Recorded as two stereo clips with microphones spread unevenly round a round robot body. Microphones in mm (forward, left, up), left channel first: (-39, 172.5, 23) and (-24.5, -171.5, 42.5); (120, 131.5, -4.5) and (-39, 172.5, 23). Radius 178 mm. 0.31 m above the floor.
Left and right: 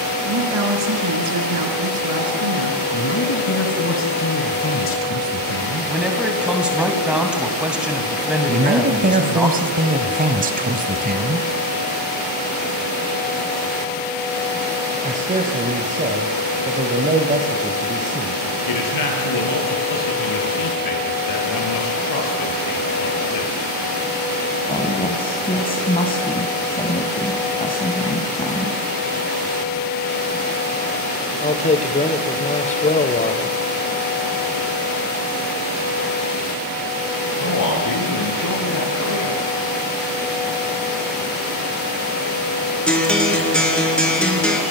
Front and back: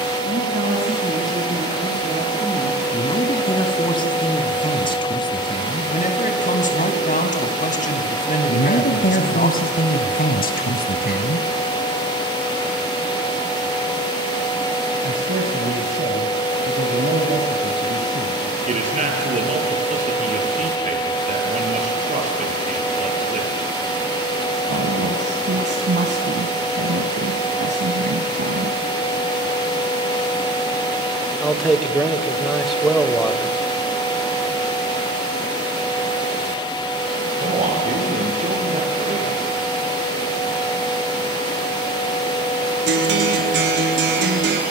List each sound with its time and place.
0.2 s a woman speaking: 135° right, 5.5 m; by 2.8 s 105° right, 6.5 m
2.9 s a man speaking: 40° left, 4 m
5.9 s a man speaking: straight ahead, 3 m
8.5 s a man speaking: 20° right, 1.9 m
15.0 s a man speaking: 155° right, 2 m
18.7 s a man speaking: 120° left, 7 m
24.7 s a woman speaking: 165° left, 2.5 m
31.4 s a man speaking: 55° left, 1.6 m
37.4 s a man speaking: 125° left, 8.5 m
42.9 s a guitar: straight behind, 4 m